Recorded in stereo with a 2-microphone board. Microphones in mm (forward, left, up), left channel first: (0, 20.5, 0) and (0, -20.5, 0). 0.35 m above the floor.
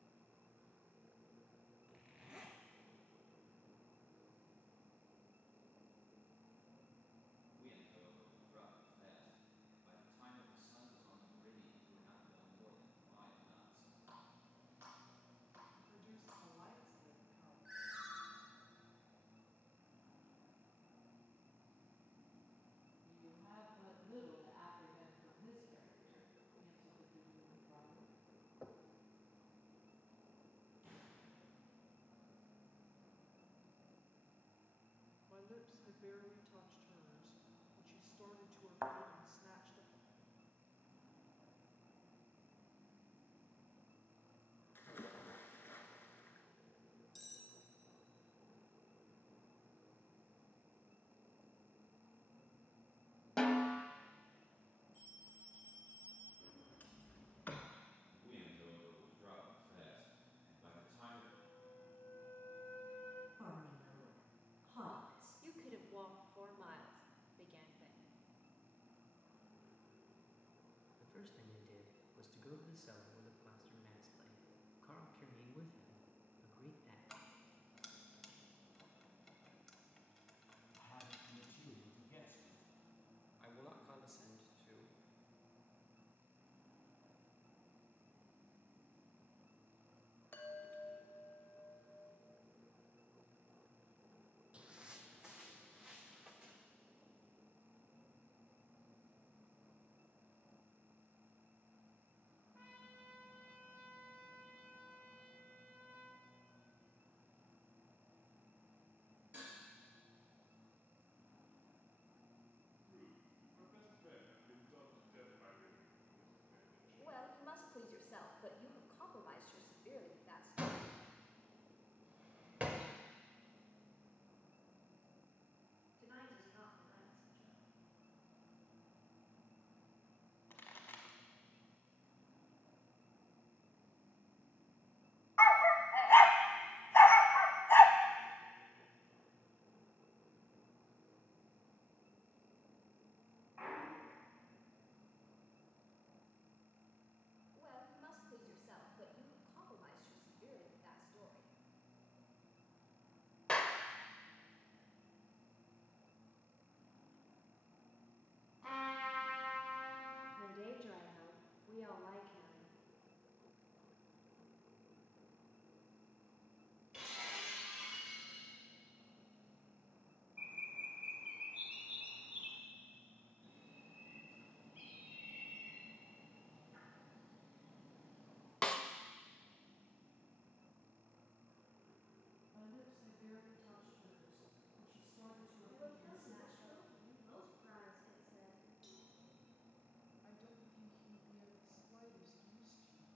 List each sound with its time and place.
1.9 s a zipper: 20° right (ahead or behind), 1.5 m
7.5 s a man speaking: 50° right (ahead or behind), 4 m
14.1 s a running tap: 65° right (ahead or behind), 3 m
15.7 s a woman speaking: 25° right (ahead or behind), 3 m
17.6 s a ringtone: 20° right (ahead or behind), 2.5 m
23.1 s a woman speaking: 55° right (ahead or behind), 3 m
28.6 s knocking: 5° right (ahead or behind), 0.8 m
30.8 s an explosion: 55° right (ahead or behind), 3.5 m
35.3 s a woman speaking: 20° right (ahead or behind), 0.9 m
38.8 s a thud: 65° right (ahead or behind), 0.8 m
44.8 s a splash: 65° left (ahead or behind), 0.7 m
47.1 s cutlery clinking: centre (ahead or behind), 0.6 m
53.4 s a snare drum: 15° left (ahead or behind), 0.8 m
54.9 s a bell: 85° right, 4 m
56.4 s a sliding door: 45° left (ahead or behind), 1.3 m
58.1 s a man speaking: 35° right (ahead or behind), 4.5 m
61.3 s a flute: 65° left (ahead or behind), 0.8 m
63.4 s a woman speaking: 65° right (ahead or behind), 4 m
65.4 s a woman speaking: 25° right (ahead or behind), 0.9 m
71.0 s a man speaking: 5° left (ahead or behind), 1.2 m
77.1 s keys jangling: 10° left (ahead or behind), 0.9 m
80.7 s a man speaking: 55° left (ahead or behind), 1.9 m
83.4 s a man speaking: centre (ahead or behind), 1.5 m
90.3 s a chime: 55° left (ahead or behind), 0.7 m
94.5 s footsteps: 30° right (ahead or behind), 0.5 m; by 96.3 s 15° right (ahead or behind), 2 m
96.4 s a dropped coin: 40° right (ahead or behind), 5 m
102.5 s a trumpet: 50° right (ahead or behind), 3.5 m
109.3 s dishes clattering: 50° right (ahead or behind), 4 m
112.9 s a man speaking: 55° right (ahead or behind), 4.5 m
117.0 s a woman speaking: 35° left (ahead or behind), 1.1 m
120.6 s a door slam: 35° right (ahead or behind), 1.1 m
126.0 s a woman speaking: 75° right (ahead or behind), 4.5 m
130.5 s a pop: 60° left (ahead or behind), 0.9 m
135.4 s a dog barking: 70° left (ahead or behind), 0.5 m
143.6 s a clunk: 45° right (ahead or behind), 3 m
147.6 s a woman speaking: 15° right (ahead or behind), 1.0 m
153.5 s a clap: 25° left (ahead or behind), 0.8 m
158.6 s a trumpet: 15° right (ahead or behind), 3 m
160.4 s a woman speaking: 25° left (ahead or behind), 1.1 m
166.9 s breaking glass: 25° right (ahead or behind), 3.5 m
170.4 s a bird: 35° right (ahead or behind), 1.0 m
173.4 s a bird: 60° right (ahead or behind), 4.5 m
178.6 s a snare drum: 25° left (ahead or behind), 0.5 m
182.5 s a woman speaking: 30° right (ahead or behind), 2 m
185.7 s a woman speaking: 60° right (ahead or behind), 5 m
188.8 s a cowbell: 15° right (ahead or behind), 2.5 m
190.2 s a woman speaking: 20° left (ahead or behind), 1.8 m